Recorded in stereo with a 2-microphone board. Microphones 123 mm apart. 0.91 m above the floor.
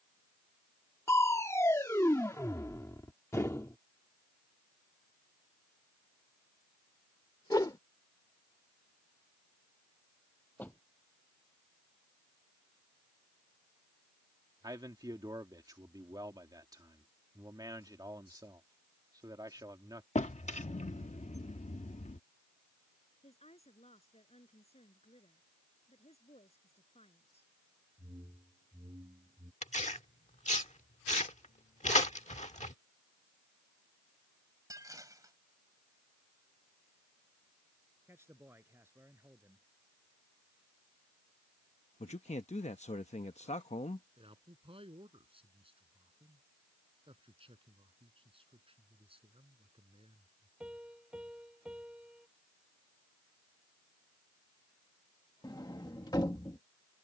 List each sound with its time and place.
1.1 s crushing: 20° left (ahead or behind)
7.5 s a whoosh: 30° left (ahead or behind)
10.6 s a door slam: 15° left (ahead or behind)
14.6 s a man speaking: 35° right (ahead or behind)
20.1 s a drawer: 70° left (ahead or behind)
23.2 s a woman speaking: 55° left (ahead or behind)
28.0 s a whoosh: 40° right (ahead or behind)
29.6 s tearing paper: 70° left (ahead or behind)
34.7 s dishes clattering: 25° right (ahead or behind)
38.1 s a man speaking: 20° right (ahead or behind)
42.0 s a man speaking: 65° left (ahead or behind)
44.2 s a man speaking: 50° right (ahead or behind)
50.6 s a piano: 10° right (ahead or behind)
55.4 s a sliding door: 35° left (ahead or behind)